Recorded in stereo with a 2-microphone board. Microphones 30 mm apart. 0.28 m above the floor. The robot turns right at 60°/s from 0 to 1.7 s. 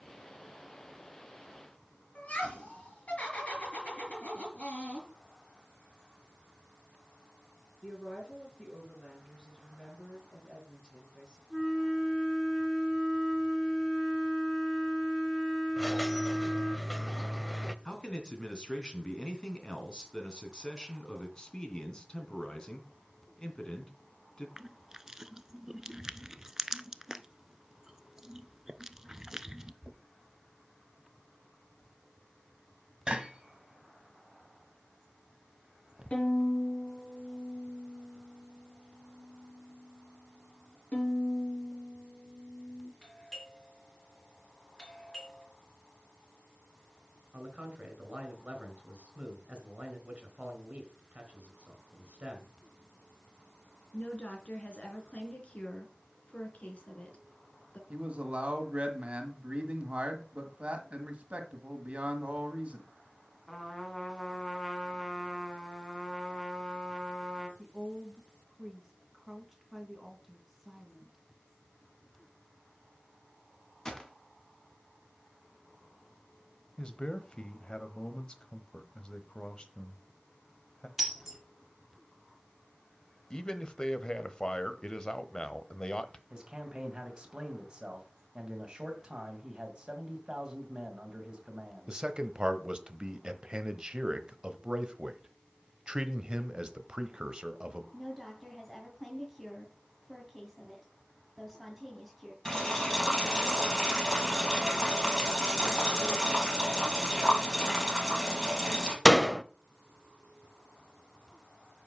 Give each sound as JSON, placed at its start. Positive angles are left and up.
{"t": 2.1, "sound": "laughter", "side_deg": 55, "distance_m": 5.0}
{"t": 7.8, "sound": "a woman speaking", "side_deg": 25, "distance_m": 3.5}
{"t": 11.5, "sound": "a flute", "side_deg": 0, "distance_m": 4.0}
{"t": 15.8, "sound": "a squeak", "side_deg": 15, "distance_m": 0.5}
{"t": 17.9, "sound": "a man speaking", "side_deg": 30, "distance_m": 2.5}
{"t": 24.6, "sound": "crushing", "side_deg": -20, "distance_m": 0.6}
{"t": 29.8, "sound": "knocking", "side_deg": -30, "distance_m": 1.4}
{"t": 36.1, "sound": "a violin", "side_deg": 50, "distance_m": 3.5}
{"t": 43.0, "sound": "a doorbell", "side_deg": 10, "distance_m": 4.5}
{"t": 47.3, "sound": "a man speaking", "side_deg": -45, "distance_m": 3.5}
{"t": 53.9, "sound": "a woman speaking", "side_deg": 50, "distance_m": 3.0}
{"t": 57.9, "sound": "a man speaking", "side_deg": -45, "distance_m": 1.9}
{"t": 63.5, "sound": "a trumpet", "side_deg": 15, "distance_m": 2.5}
{"t": 67.6, "sound": "a woman speaking", "side_deg": -5, "distance_m": 3.0}
{"t": 73.8, "sound": "a gunshot", "side_deg": 20, "distance_m": 2.5}
{"t": 76.8, "sound": "a man speaking", "side_deg": 35, "distance_m": 1.1}
{"t": 81.0, "sound": "breaking glass", "side_deg": -10, "distance_m": 4.0}
{"t": 83.3, "sound": "a man speaking", "side_deg": 30, "distance_m": 1.0}
{"t": 86.3, "sound": "a man speaking", "side_deg": -30, "distance_m": 2.0}
{"t": 91.9, "sound": "a man speaking", "side_deg": -30, "distance_m": 1.0}
{"t": 97.9, "sound": "a woman speaking", "side_deg": 0, "distance_m": 2.0}
{"t": 102.5, "sound": "boiling", "side_deg": 20, "distance_m": 5.0}
{"t": 109.0, "sound": "a door slam", "side_deg": 20, "distance_m": 0.6}